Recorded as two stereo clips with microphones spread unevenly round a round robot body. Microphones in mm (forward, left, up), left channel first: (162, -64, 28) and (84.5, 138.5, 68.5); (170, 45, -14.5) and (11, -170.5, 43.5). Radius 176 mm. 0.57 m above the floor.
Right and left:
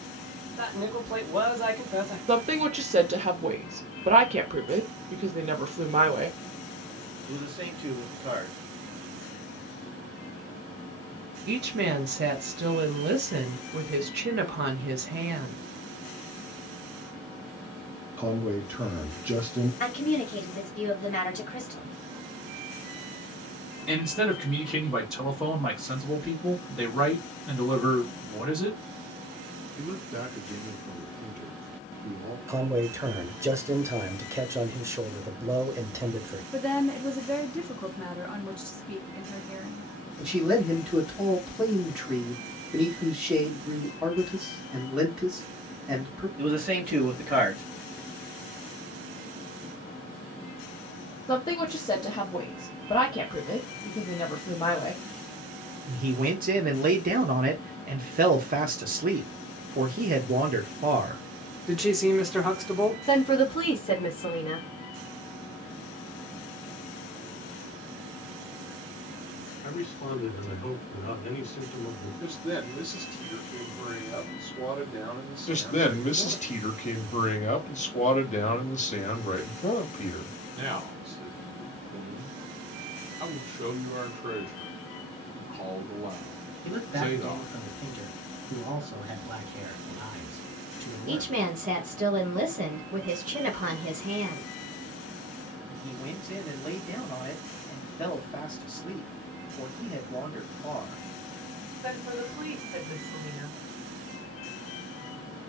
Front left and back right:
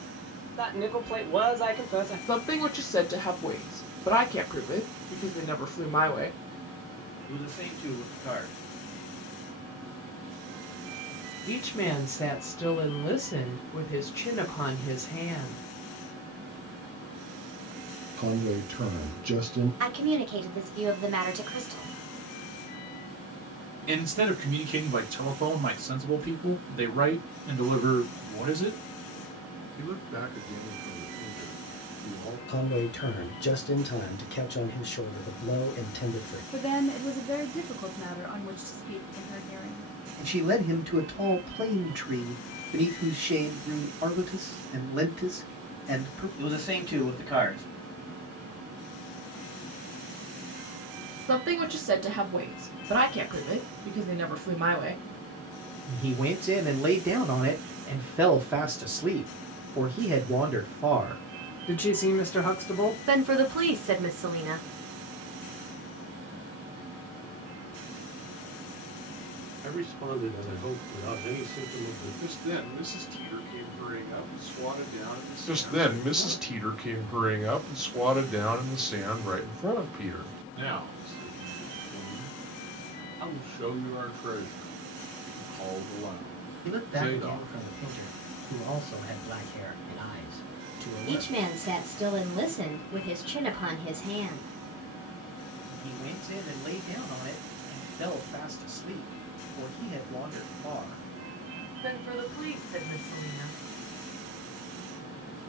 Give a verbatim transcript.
That nickel plate was, I confess, something which is said to have wings, but I can't prove it, because they never flew my way. Do the same too with the card. Each man sat still and listened, with his chin upon his hand. Conway turned just in... I communicated this view of the matter to Crystal. And instead of communicating by telephone like sensible people, they write and deliver, what is it? He looked back at Jamie from the printer. Conway turned just in time to catch on his shoulder the blow intended for him. For them, it was a very difficult matter on which to speak in her hearing. And she led him to a tall plane tree, beneath whose shade grew arbutus and lentus and purple. It was the same too with the cards. Something which is said to have wings, but I can't prove it, because they never flew my way. He went in and lay down on it, and fell fast asleep, for he had wandered far. Did she see Mister Huxtable? Send for the police, said Miss Selina. I responded as I hoped, without any symptom of the... Just then, Missus Teeter came hurrying up and squatted down in the sand. Just then, Missus Teeter came hurrying up and squatted down in the sand right in front of Peter. Now, said the woman, I will show you our treasure. He called aloud. He looked back again from the painter, who also had black hair and eyes. Each man sat still and listened, with his chin upon his hand. He went in and lay down on it, and fell fast asleep, for he had wandered far. Send for the police, said Miss Selina.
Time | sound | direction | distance
0.6 | a man speaking | 170° right | 1.3 m
2.3 | a woman speaking | 70° left | 0.7 m
7.3 | a man speaking | 55° left | 0.9 m
11.5 | a woman speaking | 110° left | 0.7 m
18.2 | a man speaking | 155° right | 0.6 m
19.8 | a woman speaking | 100° right | 1.1 m
23.9 | a man speaking | 135° right | 1.2 m
29.8 | a man speaking | 125° left | 1.3 m
32.5 | a man speaking | 30° left | 1.0 m
36.5 | a woman speaking | 20° right | 0.9 m
40.2 | a man speaking | 145° right | 1.4 m
46.4 | a man speaking | 150° left | 1.4 m
51.3 | a woman speaking | 105° right | 0.8 m
55.9 | a man speaking | 135° left | 0.6 m
61.7 | a woman speaking | straight ahead | 1.0 m
63.1 | a woman speaking | 115° right | 1.0 m
69.6 | a man speaking | 65° right | 1.5 m
72.2 | a man speaking | 150° right | 1.1 m
75.5 | a man speaking | 30° right | 1.1 m
80.5 | a man speaking | 160° left | 0.9 m
86.6 | a man speaking | straight behind | 1.7 m
91.1 | a woman speaking | 155° left | 0.9 m
95.7 | a man speaking | 130° right | 1.2 m
101.8 | a woman speaking | straight behind | 1.3 m